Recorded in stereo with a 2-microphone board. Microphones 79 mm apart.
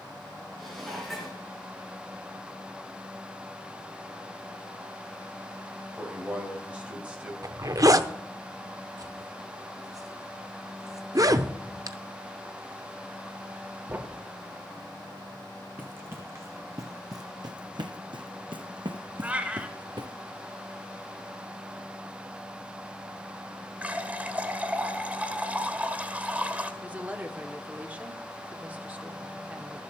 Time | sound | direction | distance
0.6 | dishes clattering | centre (ahead or behind) | 4 m
6.0 | a man speaking | 15° right (ahead or behind) | 3 m
7.4 | a zipper | 45° right (ahead or behind) | 0.7 m
13.9 | a thud | 25° right (ahead or behind) | 0.6 m
15.8 | running footsteps | 25° right (ahead or behind) | 1.7 m
19.2 | a cat meowing | 15° right (ahead or behind) | 1.2 m
23.8 | a running tap | 15° right (ahead or behind) | 1.2 m
26.8 | a woman speaking | 20° right (ahead or behind) | 1.0 m